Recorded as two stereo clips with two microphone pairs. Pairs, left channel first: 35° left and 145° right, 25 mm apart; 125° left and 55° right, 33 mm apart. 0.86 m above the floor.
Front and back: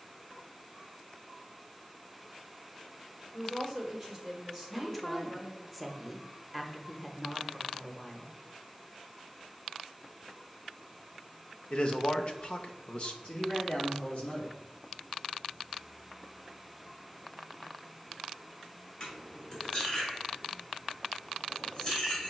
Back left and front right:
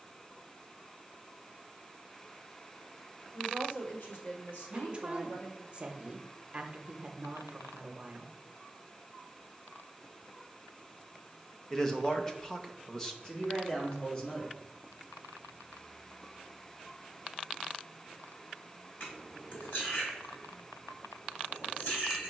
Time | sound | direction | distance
3.3 | a woman speaking | 135° left | 1.5 m
4.7 | a woman speaking | 60° right | 0.7 m
11.7 | a man speaking | 55° left | 0.6 m
13.2 | a man speaking | 65° left | 1.8 m
19.0 | cutlery clinking | 95° left | 2 m